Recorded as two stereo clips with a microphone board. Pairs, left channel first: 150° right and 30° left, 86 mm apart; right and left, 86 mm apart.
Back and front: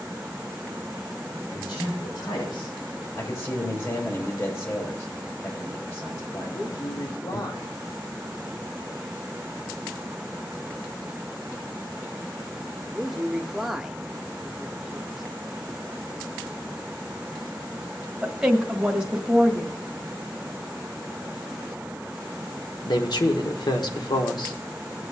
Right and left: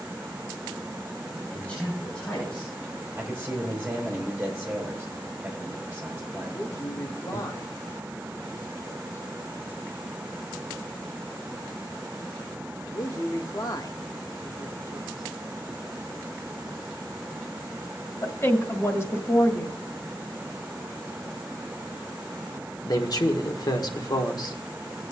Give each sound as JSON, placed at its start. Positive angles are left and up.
{"t": 1.5, "sound": "a man speaking", "azimuth_deg": -170, "distance_m": 4.5}
{"t": 3.2, "sound": "a man speaking", "azimuth_deg": 160, "distance_m": 4.0}
{"t": 6.5, "sound": "a man speaking", "azimuth_deg": -135, "distance_m": 2.0}
{"t": 12.9, "sound": "a man speaking", "azimuth_deg": -55, "distance_m": 1.1}
{"t": 18.2, "sound": "a woman speaking", "azimuth_deg": -50, "distance_m": 1.5}
{"t": 22.9, "sound": "a man speaking", "azimuth_deg": -125, "distance_m": 1.3}